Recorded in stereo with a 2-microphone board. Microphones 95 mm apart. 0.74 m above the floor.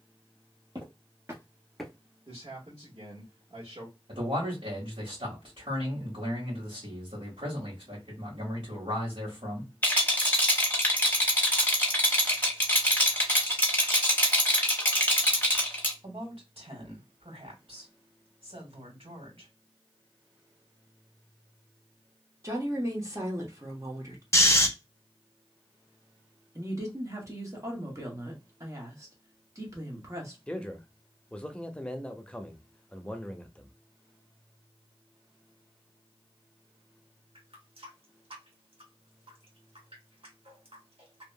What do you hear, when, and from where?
0.8 s footsteps: 50° right (ahead or behind), 1.3 m; by 1.9 s 15° left (ahead or behind), 0.8 m
2.3 s a man speaking: 65° right (ahead or behind), 1.3 m
4.1 s a man speaking: 75° right (ahead or behind), 1.6 m
9.8 s a rattle: 20° left (ahead or behind), 1.1 m
16.0 s a woman speaking: 75° right (ahead or behind), 1.8 m
22.4 s a woman speaking: 30° right (ahead or behind), 0.9 m
24.3 s snoring: 30° left (ahead or behind), 0.5 m
26.6 s a woman speaking: 35° right (ahead or behind), 1.2 m
30.5 s a man speaking: 10° left (ahead or behind), 0.6 m
37.4 s a running tap: 80° right, 1.7 m